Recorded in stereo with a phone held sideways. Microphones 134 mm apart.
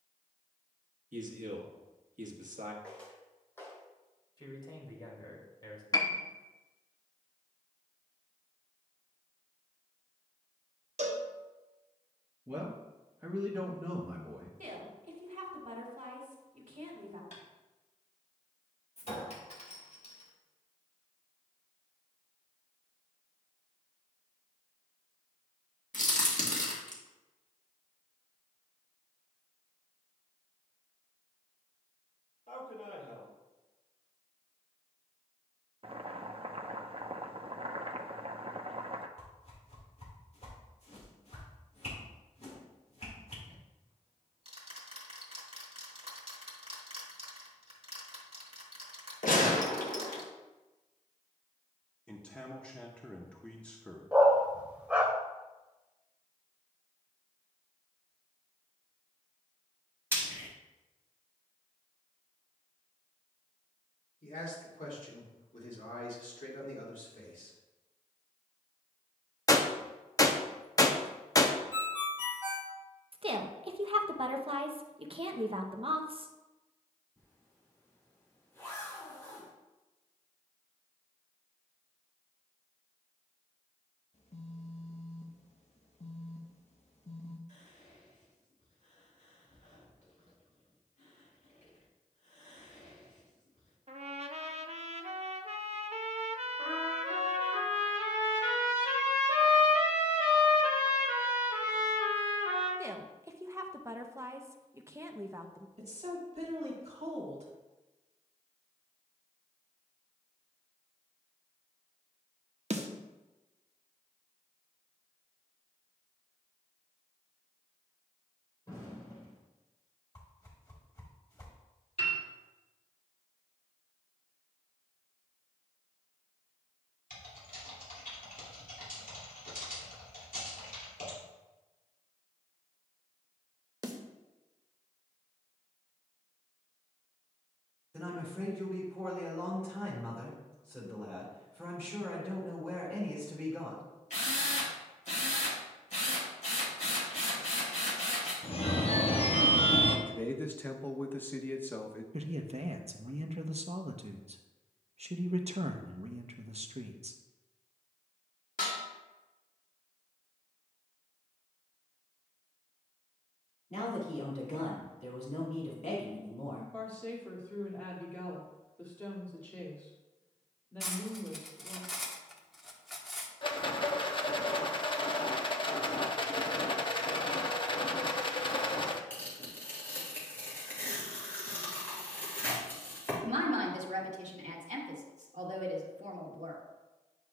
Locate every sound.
1.1 s a man speaking: 75° right (ahead or behind), 1.3 m
2.8 s footsteps: 10° left (ahead or behind), 2 m; by 3.9 s 20° left (ahead or behind), 1.7 m
4.4 s a man speaking: 30° left (ahead or behind), 2 m
5.9 s a piano: 25° left (ahead or behind), 0.7 m
11.0 s a cowbell: 60° right (ahead or behind), 1.0 m
12.5 s a man speaking: 15° right (ahead or behind), 1.0 m
14.6 s a woman speaking: 70° right (ahead or behind), 1.8 m
17.3 s tapping: 60° left (ahead or behind), 2 m
19.0 s a clink: 50° left (ahead or behind), 1.6 m
25.9 s a crack: 70° left (ahead or behind), 1.6 m
32.5 s a man speaking: 85° left, 3.5 m
35.8 s boiling: 45° right (ahead or behind), 0.5 m
39.2 s a whoosh: 50° left (ahead or behind), 1.8 m
43.5 s ticking: 45° right (ahead or behind), 1.8 m
49.2 s a gunshot: 85° left, 1.0 m
52.1 s a man speaking: 5° left (ahead or behind), 0.8 m
54.1 s a dog barking: 10° right (ahead or behind), 0.9 m
60.1 s frying: 15° right (ahead or behind), 2.0 m
64.2 s a man speaking: 80° left, 2.5 m
69.5 s a gunshot: 25° left (ahead or behind), 0.6 m
71.7 s a ringtone: 15° right (ahead or behind), 2.0 m
73.1 s a woman speaking: 45° right (ahead or behind), 0.8 m
77.2 s a zipper: 20° left (ahead or behind), 2 m
84.1 s a phone buzzing: 55° left (ahead or behind), 1.0 m
87.5 s whispering: 70° left (ahead or behind), 4 m
93.9 s a trumpet: 50° right (ahead or behind), 0.5 m
96.6 s a trumpet: 50° left (ahead or behind), 2.5 m
102.8 s a woman speaking: 20° right (ahead or behind), 0.7 m
105.8 s a woman speaking: 55° right (ahead or behind), 1.8 m
112.7 s a snare drum: 55° right (ahead or behind), 0.8 m
118.7 s an explosion: 30° left (ahead or behind), 3.5 m
120.2 s a whoosh: 25° left (ahead or behind), 1.5 m
122.0 s a piano: 50° left (ahead or behind), 2.5 m
127.1 s typing on a keyboard: 90° left, 2.5 m
133.8 s a snare drum: 25° right (ahead or behind), 0.8 m
137.9 s a man speaking: 5° left (ahead or behind), 3.5 m
144.1 s a drill: 70° left (ahead or behind), 3.5 m
148.4 s a phone ringing: 45° left (ahead or behind), 0.8 m
150.1 s a man speaking: 15° left (ahead or behind), 0.8 m
152.1 s a man speaking: 55° right (ahead or behind), 0.7 m
158.6 s dishes clattering: 80° left, 1.8 m
163.7 s a man speaking: 60° left (ahead or behind), 2 m
166.7 s a woman speaking: 15° left (ahead or behind), 2.5 m
170.8 s cutlery clinking: centre (ahead or behind), 1.2 m
173.4 s a rattle: 40° left (ahead or behind), 0.6 m
179.1 s tearing paper: 15° left (ahead or behind), 3.5 m
183.2 s a woman speaking: 65° right (ahead or behind), 1.5 m